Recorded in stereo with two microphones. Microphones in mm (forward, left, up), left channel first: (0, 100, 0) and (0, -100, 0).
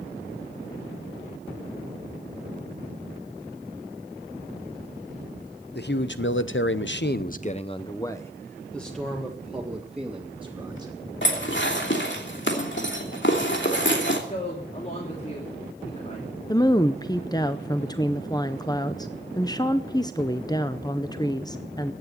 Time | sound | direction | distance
5.8 | a man speaking | 55° left (ahead or behind) | 1.1 m
11.2 | dishes clattering | 65° left (ahead or behind) | 3 m
14.3 | a woman speaking | 35° left (ahead or behind) | 3 m
16.5 | a woman speaking | 20° left (ahead or behind) | 0.6 m